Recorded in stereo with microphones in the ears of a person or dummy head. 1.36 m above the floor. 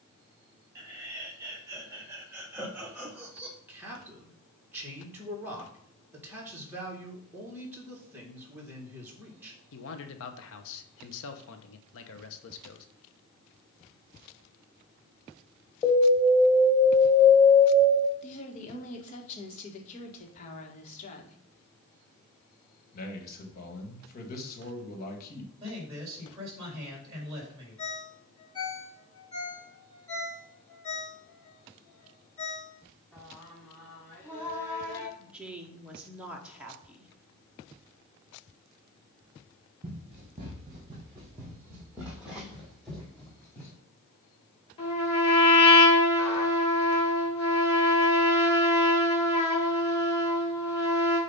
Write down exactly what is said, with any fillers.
Captain, chained to a rock, attaches value only to the things within his reach. He wandered about the house, himself haunting it like a restless ghost. These are the only exceptions to the curative power of this drug. Nay, said Balin, for this sword will I keep. Saying this, he pressed my hand and left me. Jane was not happy.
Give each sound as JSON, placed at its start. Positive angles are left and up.
{"t": 0.8, "sound": "laughter", "side_deg": -20, "distance_m": 3.0}
{"t": 3.7, "sound": "a man speaking", "side_deg": -10, "distance_m": 1.9}
{"t": 9.7, "sound": "a man speaking", "side_deg": 80, "distance_m": 0.9}
{"t": 15.8, "sound": "an alarm", "side_deg": 25, "distance_m": 1.3}
{"t": 18.2, "sound": "a woman speaking", "side_deg": 45, "distance_m": 1.5}
{"t": 22.9, "sound": "a man speaking", "side_deg": 50, "distance_m": 1.7}
{"t": 25.6, "sound": "a man speaking", "side_deg": -20, "distance_m": 4.5}
{"t": 27.8, "sound": "a ringtone", "side_deg": 30, "distance_m": 3.0}
{"t": 33.1, "sound": "singing", "side_deg": 15, "distance_m": 1.5}
{"t": 35.2, "sound": "a woman speaking", "side_deg": -10, "distance_m": 1.1}
{"t": 39.8, "sound": "running footsteps", "side_deg": -30, "distance_m": 3.0}
{"t": 44.8, "sound": "a trumpet", "side_deg": 35, "distance_m": 1.7}